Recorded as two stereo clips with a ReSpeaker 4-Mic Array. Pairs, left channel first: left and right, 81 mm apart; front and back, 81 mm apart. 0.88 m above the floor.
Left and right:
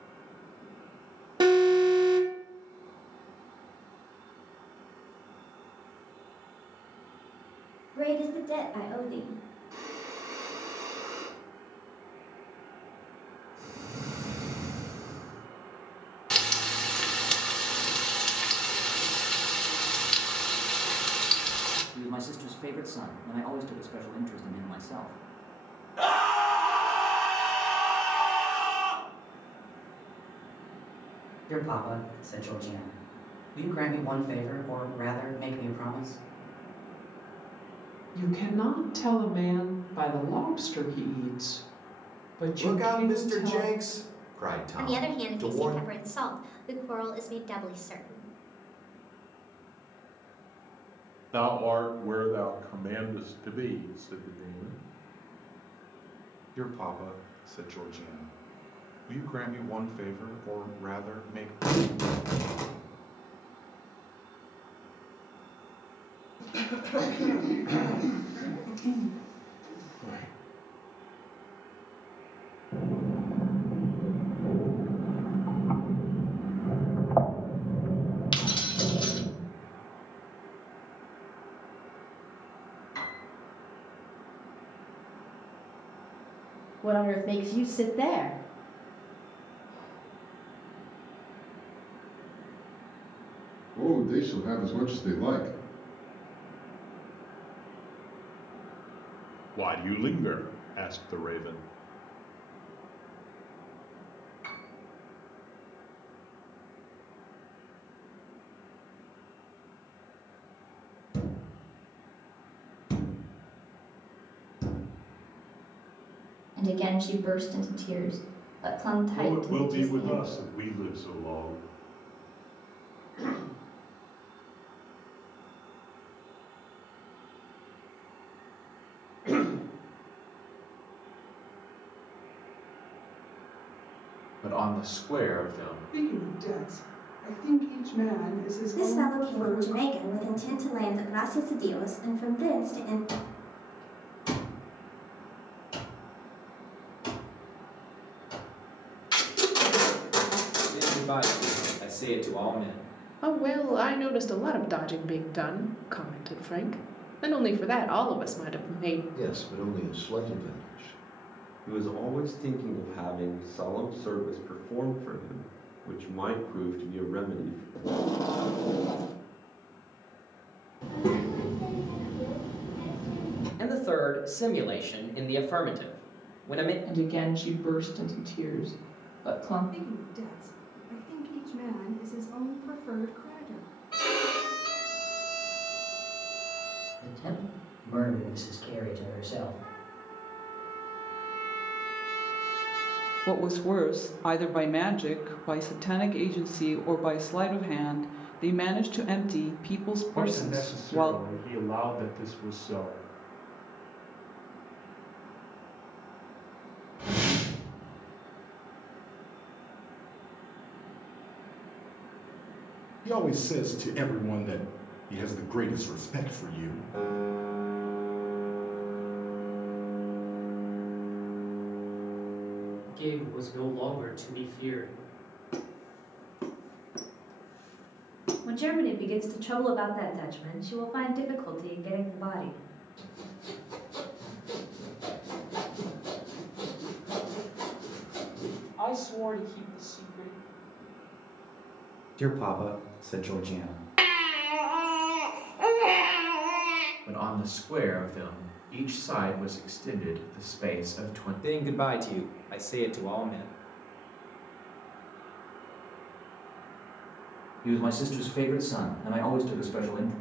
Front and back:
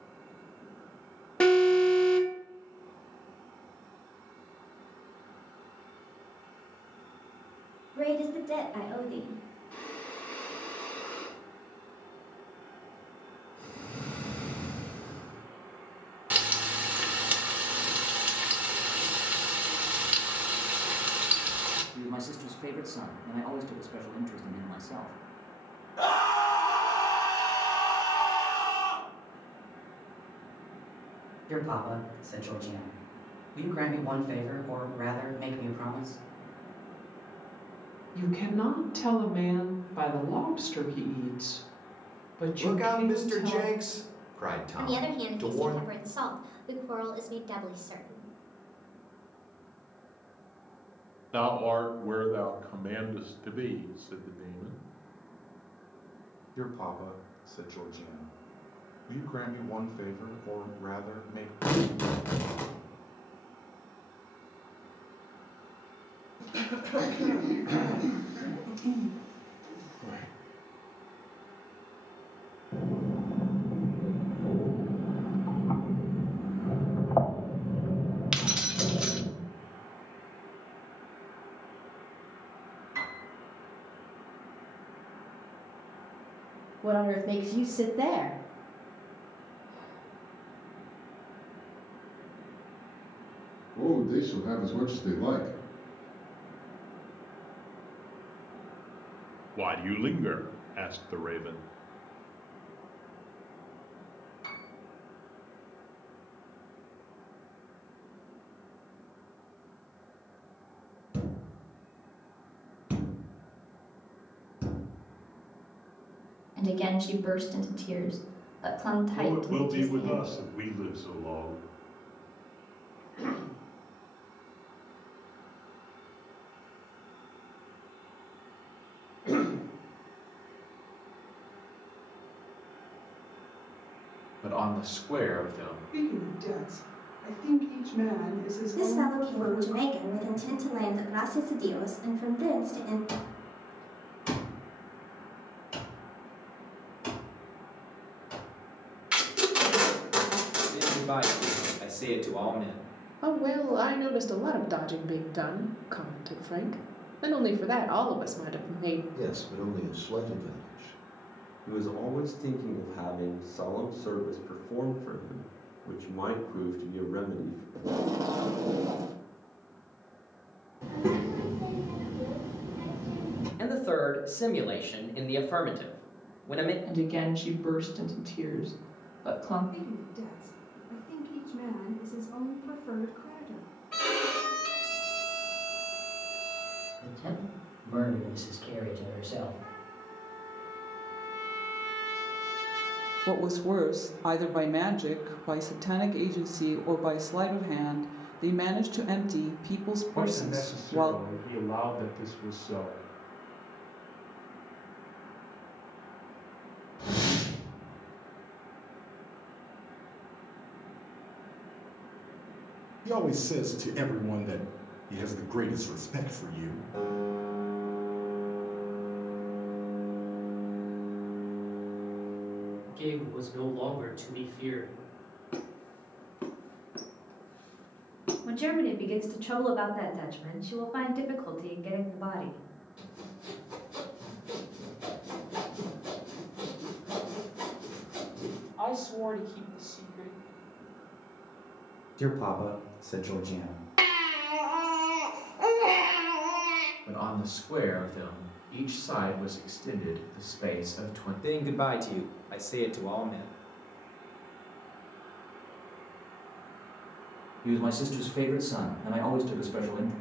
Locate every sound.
1.4 s an alarm: 75° right, 0.6 m
8.0 s a woman speaking: 85° left, 2 m
9.7 s breathing: 60° right, 0.7 m
16.3 s frying: 155° left, 0.5 m
21.9 s a man speaking: 145° right, 1.0 m
26.0 s a scream: 5° left, 1.4 m
31.5 s a man speaking: 120° left, 1.9 m
38.1 s a woman speaking: 70° left, 1.4 m
42.6 s a man speaking: 105° right, 1.1 m
44.8 s a woman speaking: 170° left, 0.8 m
51.3 s a man speaking: 120° right, 0.6 m
56.6 s a man speaking: 5° right, 0.8 m
61.6 s tearing paper: 55° left, 0.7 m
66.4 s throat clearing: 130° left, 1.9 m
72.7 s breathing: 30° left, 0.6 m
78.3 s keys jangling: 100° left, 0.6 m
83.0 s a piano: 125° left, 2 m
86.8 s a woman speaking: 150° left, 0.6 m
89.7 s whispering: 120° left, 2 m
93.8 s a man speaking: 15° left, 1.6 m
99.6 s a man speaking: 115° left, 0.5 m
104.4 s a piano: 30° left, 1.4 m
111.1 s a thud: 115° left, 1.5 m
116.6 s a woman speaking: 95° right, 1.2 m
119.2 s a man speaking: 100° left, 1.6 m
123.0 s a cough: 70° left, 1.4 m
129.2 s a cough: 5° left, 0.8 m
134.4 s a man speaking: 90° left, 2.5 m
135.9 s a woman speaking: 115° left, 2 m
138.8 s a woman speaking: 135° left, 1.8 m
143.1 s an alarm clock: 75° left, 2 m
149.1 s tape being pulled: 105° left, 0.9 m
150.7 s a man speaking: 100° left, 1.3 m
153.2 s a woman speaking: 170° left, 0.6 m
159.1 s a man speaking: 150° left, 1.1 m
161.7 s a man speaking: 20° left, 1.2 m
167.8 s tape being pulled: 135° left, 0.5 m
170.8 s a child speaking: 125° left, 1.3 m
173.6 s a man speaking: 55° left, 0.8 m
176.8 s a woman speaking: 90° left, 2 m
179.7 s a woman speaking: 15° right, 0.9 m
183.9 s a violin: 80° left, 2 m
187.0 s a man speaking: 120° left, 2 m
189.6 s a trumpet: 140° left, 0.9 m
193.3 s a woman speaking: 160° left, 0.5 m
200.2 s a man speaking: 40° right, 1.2 m
207.0 s a whoosh: 20° right, 1.2 m
213.1 s a man speaking: 150° left, 0.9 m
216.9 s a piano: 25° left, 1.4 m
222.9 s a man speaking: 115° left, 2 m
225.5 s a squeak: 55° left, 1.0 m
228.4 s a woman speaking: 70° left, 1.6 m
233.0 s sawing: 105° left, 2 m
238.8 s a woman speaking: 105° left, 2 m
242.2 s a man speaking: 15° left, 0.5 m
244.0 s a baby crying: 160° right, 0.7 m
247.1 s a man speaking: 25° right, 1.1 m
251.4 s a man speaking: 40° left, 0.7 m
257.6 s a man speaking: 125° left, 1.3 m